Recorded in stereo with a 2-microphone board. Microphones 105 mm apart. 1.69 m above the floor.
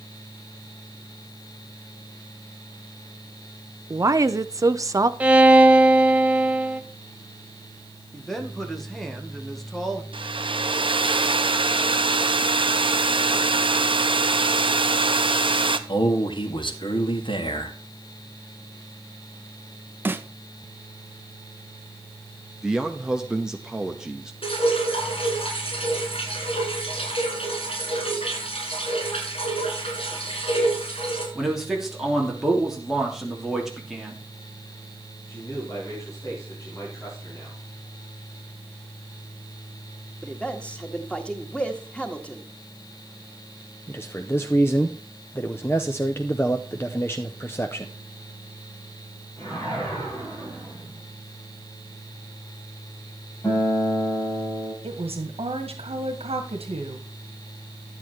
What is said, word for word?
Why is it so soft? He then put his hand in his tall... Oh, he was early there. The young husband's apologies. When it was fixed on, the boat was launched and the voyage began. She knew by Rachel's face that she might trust her now. But events had been fighting with Hamilton. It is for this reason that it was necessary to develop the definition of perception. It was an orange-colored cockatoo.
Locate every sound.
3.9 s a woman speaking: 35° right (ahead or behind), 0.7 m
5.2 s a violin: 15° right (ahead or behind), 0.8 m
8.1 s a man speaking: 5° left (ahead or behind), 2.0 m
10.1 s a hair dryer: 60° right (ahead or behind), 0.8 m
15.9 s a man speaking: 55° left (ahead or behind), 1.6 m
20.1 s a snare drum: 20° right (ahead or behind), 0.6 m
22.6 s a man speaking: 5° right (ahead or behind), 0.9 m
24.4 s dripping: 70° left (ahead or behind), 6 m
31.4 s a man speaking: 5° right (ahead or behind), 3 m
35.3 s a man speaking: 30° left (ahead or behind), 5 m
40.2 s a man speaking: 10° left (ahead or behind), 1.7 m
43.9 s a man speaking: 25° left (ahead or behind), 0.7 m
49.4 s a whoosh: 25° left (ahead or behind), 7 m
53.4 s a guitar: 20° left (ahead or behind), 9.5 m
54.8 s a woman speaking: 80° right, 1.6 m